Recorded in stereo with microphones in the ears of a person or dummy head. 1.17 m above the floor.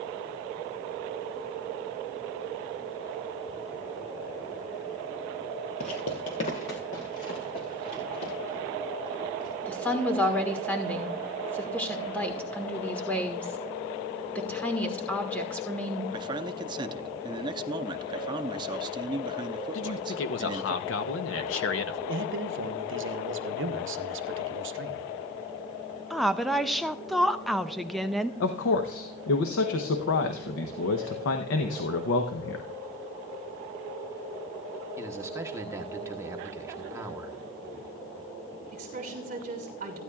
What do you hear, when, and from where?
5.8 s footsteps: 30° left (ahead or behind), 1.3 m; by 9.5 s 40° left (ahead or behind), 5.5 m
9.7 s a woman speaking: 5° left (ahead or behind), 1.6 m
16.1 s a man speaking: 20° right (ahead or behind), 0.6 m
19.7 s a man speaking: 60° left (ahead or behind), 0.8 m
22.1 s a man speaking: 60° right (ahead or behind), 0.8 m
26.1 s a woman speaking: centre (ahead or behind), 0.5 m
28.4 s a man speaking: 60° left (ahead or behind), 0.8 m
35.0 s a man speaking: 20° right (ahead or behind), 1.1 m
38.7 s a woman speaking: 50° right (ahead or behind), 2 m